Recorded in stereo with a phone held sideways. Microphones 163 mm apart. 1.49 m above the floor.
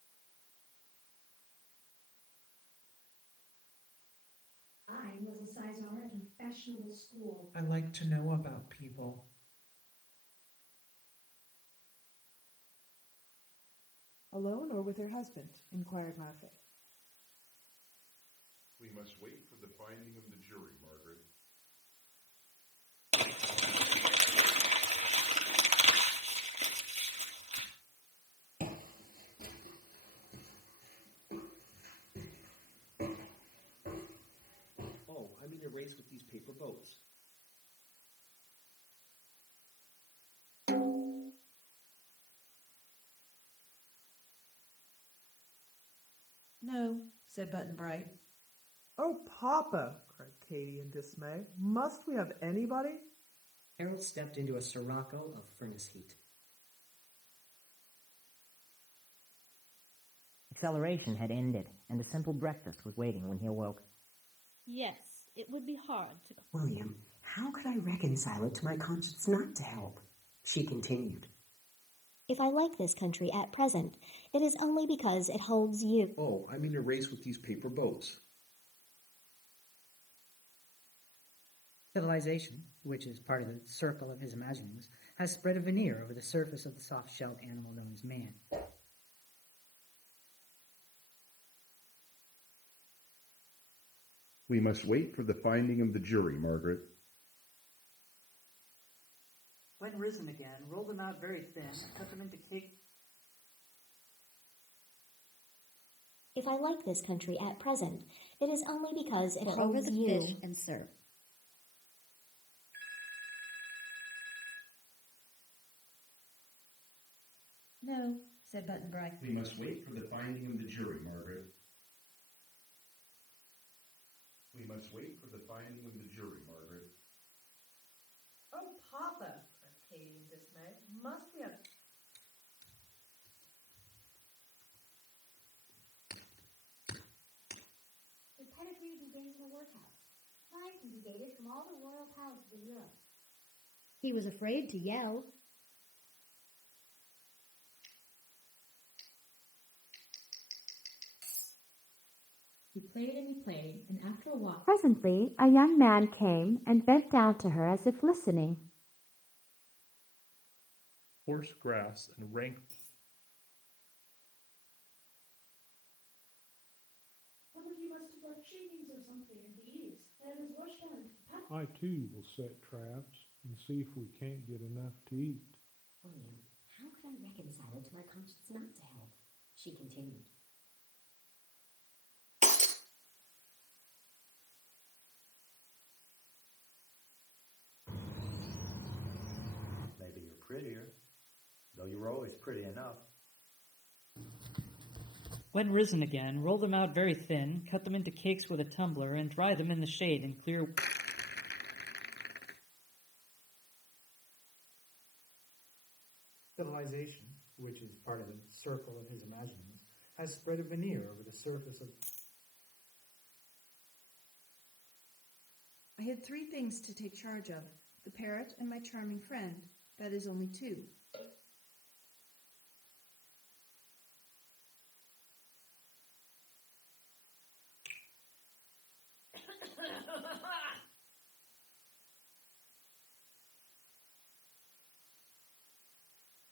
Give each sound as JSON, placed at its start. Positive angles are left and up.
{"t": 4.9, "sound": "a woman speaking", "side_deg": -60, "distance_m": 5.5}
{"t": 7.5, "sound": "a woman speaking", "side_deg": 80, "distance_m": 3.0}
{"t": 14.3, "sound": "a woman speaking", "side_deg": 40, "distance_m": 1.1}
{"t": 18.8, "sound": "a man speaking", "side_deg": -5, "distance_m": 6.5}
{"t": 23.1, "sound": "crumpling", "side_deg": -45, "distance_m": 3.0}
{"t": 28.6, "sound": "footsteps", "side_deg": -55, "distance_m": 2.5}
{"t": 35.1, "sound": "a man speaking", "side_deg": 45, "distance_m": 2.0}
{"t": 40.7, "sound": "a snare drum", "side_deg": -75, "distance_m": 0.8}
{"t": 46.6, "sound": "a woman speaking", "side_deg": 0, "distance_m": 2.5}
{"t": 49.0, "sound": "a woman speaking", "side_deg": -15, "distance_m": 1.1}
{"t": 53.8, "sound": "a man speaking", "side_deg": -80, "distance_m": 2.0}
{"t": 60.5, "sound": "a man speaking", "side_deg": -10, "distance_m": 0.6}
{"t": 64.7, "sound": "a woman speaking", "side_deg": -40, "distance_m": 0.9}
{"t": 66.5, "sound": "a woman speaking", "side_deg": 20, "distance_m": 2.0}
{"t": 72.3, "sound": "a woman speaking", "side_deg": 35, "distance_m": 0.7}
{"t": 76.2, "sound": "a man speaking", "side_deg": 70, "distance_m": 1.7}
{"t": 82.0, "sound": "a man speaking", "side_deg": 75, "distance_m": 1.1}
{"t": 88.5, "sound": "a whoosh", "side_deg": -60, "distance_m": 9.0}
{"t": 94.5, "sound": "a man speaking", "side_deg": 80, "distance_m": 0.7}
{"t": 99.8, "sound": "a man speaking", "side_deg": 20, "distance_m": 3.5}
{"t": 101.6, "sound": "whispering", "side_deg": 30, "distance_m": 4.5}
{"t": 106.4, "sound": "a woman speaking", "side_deg": 35, "distance_m": 1.7}
{"t": 109.5, "sound": "a woman speaking", "side_deg": 50, "distance_m": 0.7}
{"t": 112.7, "sound": "a phone ringing", "side_deg": -85, "distance_m": 4.0}
{"t": 117.8, "sound": "a woman speaking", "side_deg": 65, "distance_m": 2.5}
{"t": 119.2, "sound": "a man speaking", "side_deg": -80, "distance_m": 9.0}
{"t": 124.5, "sound": "a man speaking", "side_deg": -5, "distance_m": 6.5}
{"t": 128.5, "sound": "a woman speaking", "side_deg": 5, "distance_m": 9.0}
{"t": 131.6, "sound": "chewing", "side_deg": 60, "distance_m": 4.0}
{"t": 138.4, "sound": "a woman speaking", "side_deg": -20, "distance_m": 8.5}
{"t": 144.0, "sound": "a woman speaking", "side_deg": 50, "distance_m": 0.9}
{"t": 147.8, "sound": "scissors", "side_deg": -45, "distance_m": 3.5}
{"t": 151.2, "sound": "cutlery clinking", "side_deg": -75, "distance_m": 4.5}
{"t": 152.8, "sound": "a woman speaking", "side_deg": 90, "distance_m": 1.9}
{"t": 154.7, "sound": "a woman speaking", "side_deg": 15, "distance_m": 0.5}
{"t": 161.3, "sound": "a man speaking", "side_deg": 70, "distance_m": 1.3}
{"t": 162.7, "sound": "a dropped coin", "side_deg": -45, "distance_m": 9.5}
{"t": 167.5, "sound": "a woman speaking", "side_deg": -45, "distance_m": 6.5}
{"t": 171.5, "sound": "a man speaking", "side_deg": -10, "distance_m": 1.1}
{"t": 176.0, "sound": "a woman speaking", "side_deg": -30, "distance_m": 3.5}
{"t": 182.4, "sound": "breaking glass", "side_deg": -45, "distance_m": 1.9}
{"t": 187.9, "sound": "a bird", "side_deg": 15, "distance_m": 5.0}
{"t": 190.0, "sound": "a man speaking", "side_deg": 15, "distance_m": 3.5}
{"t": 194.2, "sound": "writing", "side_deg": -25, "distance_m": 1.0}
{"t": 195.5, "sound": "a man speaking", "side_deg": 45, "distance_m": 0.9}
{"t": 200.8, "sound": "a rattle", "side_deg": 80, "distance_m": 0.6}
{"t": 206.6, "sound": "a man speaking", "side_deg": 50, "distance_m": 2.5}
{"t": 212.0, "sound": "a dropped coin", "side_deg": 40, "distance_m": 1.1}
{"t": 216.0, "sound": "a woman speaking", "side_deg": 65, "distance_m": 1.3}
{"t": 221.1, "sound": "a cowbell", "side_deg": 35, "distance_m": 5.0}
{"t": 227.8, "sound": "a finger snap", "side_deg": 45, "distance_m": 3.5}
{"t": 229.3, "sound": "a cough", "side_deg": 10, "distance_m": 5.5}